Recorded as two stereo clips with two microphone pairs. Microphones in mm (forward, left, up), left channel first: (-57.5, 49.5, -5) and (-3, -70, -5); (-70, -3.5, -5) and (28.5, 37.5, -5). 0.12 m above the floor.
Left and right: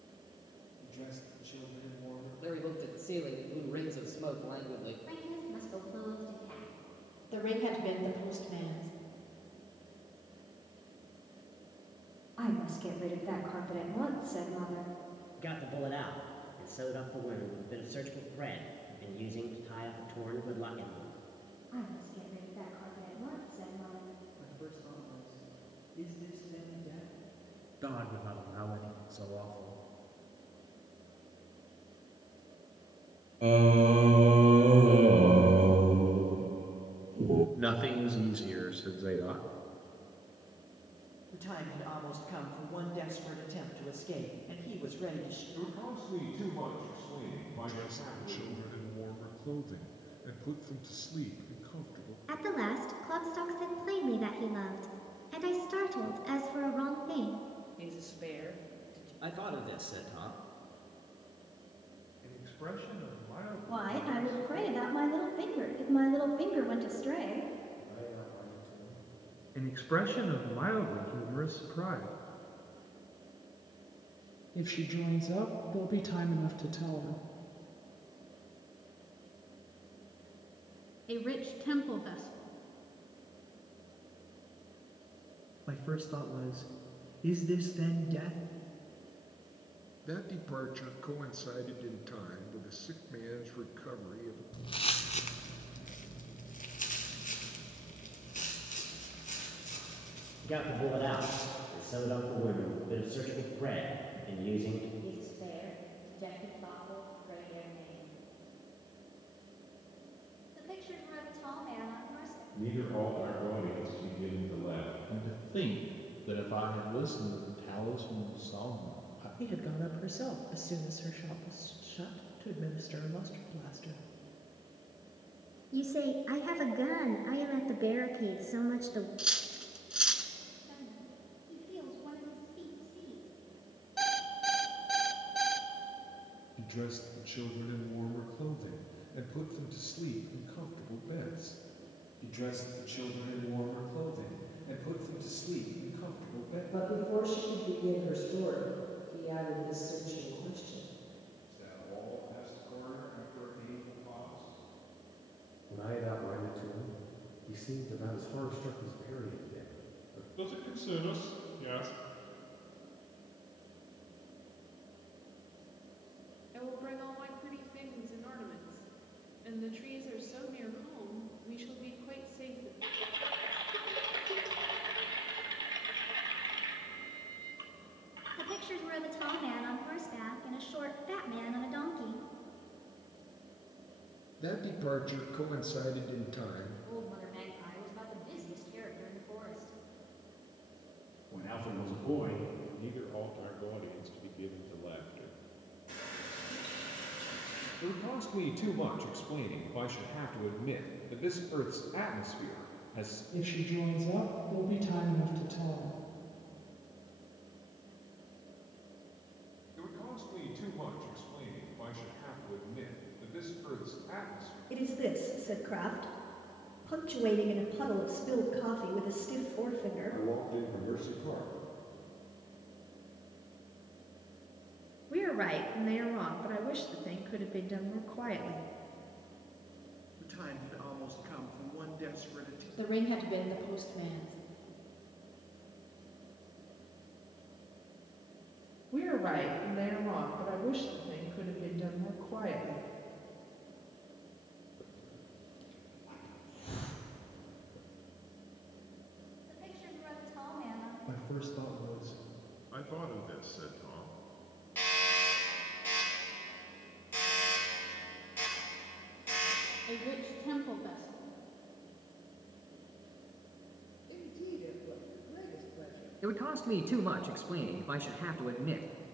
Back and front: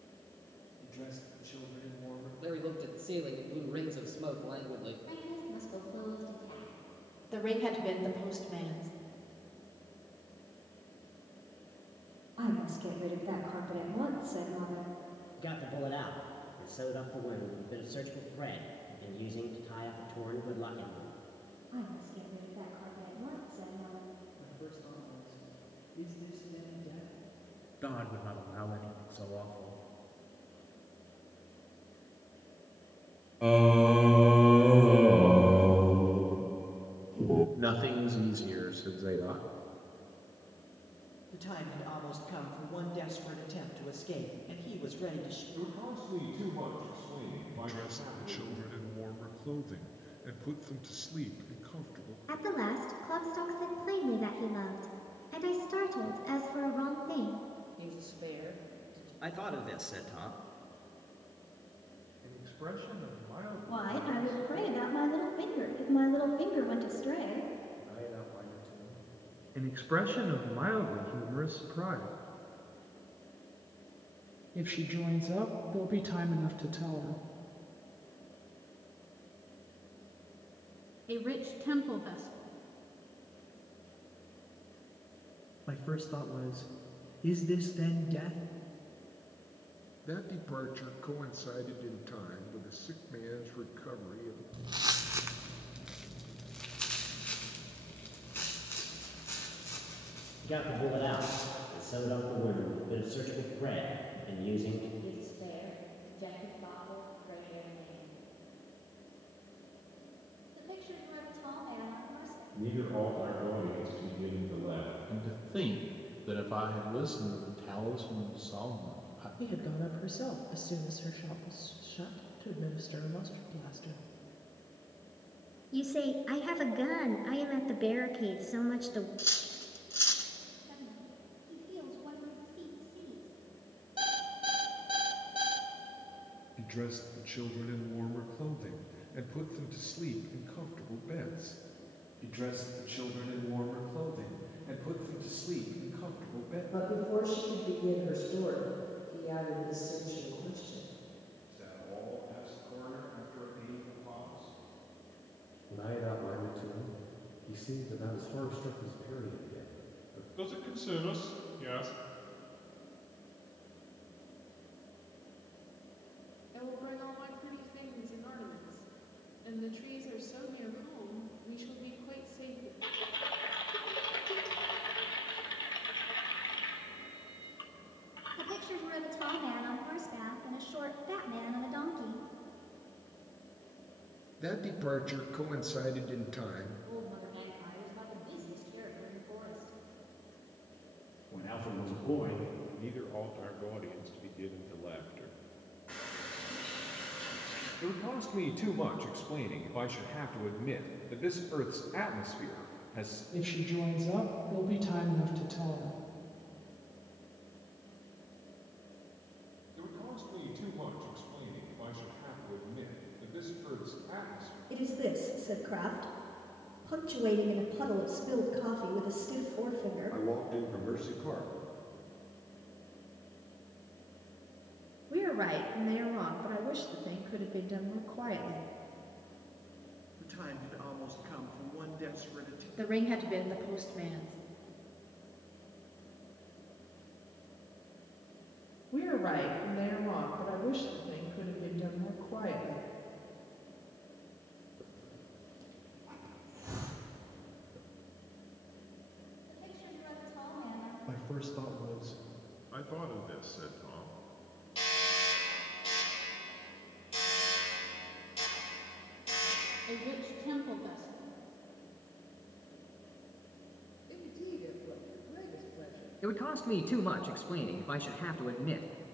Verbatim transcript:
He dressed the children in warmer. Larry looked at the ceiling and blew rings of smoke languidly. Breakfast must go full to pack. The ring had been the postman's. I must get rid of that carpet at once, said Mother. Got to pull it out and sew it up the wound with a bit of surgical thread you've been using to tie up a torn good luck emblem. I must get rid of that carpet at once, said Mother. My first thought was, is this family death? God would not allow anything so awful. Oh. Nothing's easier, said Zadok. The time had almost come for one desperate attempt to escape, and he was ready to shoot. It would cost me too much explaining. He dressed the children in warmer clothing, and put them to sleep in comfortable. At the last, Klopstock said plainly that he loved, and I startled as for a wrong thing. In despair, did you... I thought of this, said Tom. An expression of mild... Why, I would pray about my little finger if my little finger went astray. I not like it too. An expression of mildly humorous surprise. If she joins up, there'll be time enough to tell her. A rich temple vessel. My first thought was, is this then death? That departure coincided in time with the sick man's recovery of... Got to pull it out and sew it up the wound with a bit of surgical thread and using... He's a fair, dejected, thoughtful, gray-haired man. The pictures were of a tall man on horseback. Neither ought our audience to begin to laugh. And to think that if I had listened to the talisman of Solomon, I... He had gone up herself as soon as her shop was shut to administer a mustard plaster. You say, I have a gun. I am at the barricade so much to... Suddenly, he feels one of his feet seize. He dressed the children in warmer clothing and put them to sleep in comfortable beds. He dressed the children in warmer clothing and put them to sleep in comfortable beds. But before she could begin her story, he added this searching question. Is that all? Asked the coroner after a painful pause. When I had outlined it to him, he seemed about as horror-struck as Perry had been. Does it concern us? He asked. I will bring all my pretty things and ornaments, and the trees are so near home, we shall be quite safe with them. The pictures were of a tall man on horseback and a short, fat man on a donkey. That departure coincided in time. Old Mother Magpie was about the busiest character in the forest. When Alfred was a boy, neither ought our audience to be given to laughter. It would cost me too much explaining if I should have to admit that this Earth's atmosphere has... If she joins up, there'll be time enough to tell her. It would cost me too much explaining if I should have to admit that this Earth's atmosphere... It is this, said Kraft, punctuating in a puddle of spilled coffee with a stiff forefinger. I walked in from Mercy Park. We are right and they are wrong, but I wish the thing could have been done more quietly. The time had almost come for one desperate attempt. The ring had been the postman's. We are right and they are wrong, but I wish the thing could have been done more quietly. The pictures were of a tall man on... My first thought was... I thought of this, said Tom. A rich temple vessel. Indeed it was your greatest pleasure. It would cost me too much explaining if I should have to admit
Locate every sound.
0.8 s a man speaking: 145° left, 6 m
2.4 s a man speaking: 45° left, 2.5 m
5.1 s a woman speaking: 170° right, 6 m
7.3 s a woman speaking: 115° left, 3.5 m
12.4 s a woman speaking: 35° left, 4.5 m
15.4 s a man speaking: 175° right, 2.5 m
21.7 s a woman speaking: 45° left, 5.5 m
24.4 s a man speaking: straight behind, 6 m
27.8 s a man speaking: 100° right, 1.5 m
33.4 s singing: 65° right, 0.5 m
37.6 s a man speaking: 10° left, 1.5 m
41.3 s a man speaking: 175° right, 3.5 m
45.5 s a man speaking: 45° left, 3.5 m
47.5 s a man speaking: 105° left, 1.4 m
52.3 s a woman speaking: 155° right, 1.9 m
57.8 s a woman speaking: 25° left, 2.5 m
59.2 s a man speaking: 60° right, 1.4 m
62.2 s a man speaking: 50° left, 3 m
63.7 s a woman speaking: 155° right, 3.5 m
67.8 s a man speaking: 120° left, 4 m
69.5 s a man speaking: 65° left, 1.2 m
74.5 s a woman speaking: 80° left, 1.7 m
81.1 s a woman speaking: 50° left, 1.1 m
85.7 s a man speaking: 120° right, 1.2 m
90.0 s a man speaking: 170° right, 1.2 m
94.5 s footsteps: 60° left, 1.0 m; by 101.4 s 140° left, 5 m
100.4 s a man speaking: 170° right, 3.5 m
105.0 s a woman speaking: 175° left, 7.5 m
110.5 s a woman speaking: 30° left, 5.5 m
112.5 s a man speaking: 55° left, 5 m
115.1 s a man speaking: 105° left, 3.5 m
119.4 s a woman speaking: straight behind, 2.5 m
125.7 s a woman speaking: 65° right, 1.1 m
129.2 s cutlery clinking: 140° right, 0.8 m
130.7 s a woman speaking: 30° left, 2.5 m
134.0 s an alarm clock: 25° left, 0.7 m
136.6 s a man speaking: 130° left, 2 m
142.2 s a man speaking: 95° left, 6 m
146.7 s a woman speaking: 150° left, 7 m
151.5 s a man speaking: 95° left, 7 m
155.7 s a man speaking: 165° left, 3.5 m
160.4 s a man speaking: 120° left, 4 m
166.5 s a woman speaking: 140° right, 2.5 m
172.8 s typing on a keyboard: 120° right, 1.1 m
178.4 s a woman speaking: 40° left, 2.0 m
184.4 s a man speaking: 105° left, 1.8 m
186.8 s a woman speaking: 20° left, 5 m
191.3 s a man speaking: 165° left, 6 m
192.7 s a man speaking: 135° left, 2.0 m
195.9 s a running tap: 125° left, 4.5 m
197.8 s a man speaking: 130° left, 1.9 m
203.3 s a woman speaking: 115° left, 3.5 m
209.8 s a man speaking: 35° left, 5 m
214.7 s a woman speaking: 40° left, 3 m
220.1 s a man speaking: 120° left, 5 m
225.1 s a woman speaking: 35° left, 2.0 m
230.2 s a man speaking: 15° right, 1.7 m
232.8 s a woman speaking: 95° left, 2 m
238.9 s a woman speaking: 160° right, 3 m
244.8 s a hiss: 80° left, 2 m
249.5 s a woman speaking: 150° right, 6 m
251.1 s a man speaking: 115° left, 3.5 m
252.7 s a man speaking: 165° left, 1.4 m
254.8 s a doorbell: 175° right, 6.5 m
259.9 s a woman speaking: 40° left, 4 m
264.1 s a woman speaking: 165° left, 2.5 m
266.2 s a man speaking: 115° right, 1.1 m